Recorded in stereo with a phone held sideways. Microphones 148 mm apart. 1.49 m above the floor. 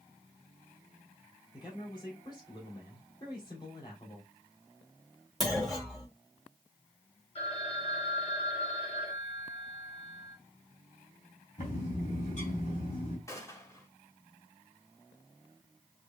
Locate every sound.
1.5 s a man speaking: 35° left (ahead or behind), 3.5 m
5.4 s a clunk: centre (ahead or behind), 1.9 m
7.3 s a phone ringing: 45° left (ahead or behind), 3 m
11.6 s a bird: 50° left (ahead or behind), 4 m
13.3 s a gunshot: 20° left (ahead or behind), 1.3 m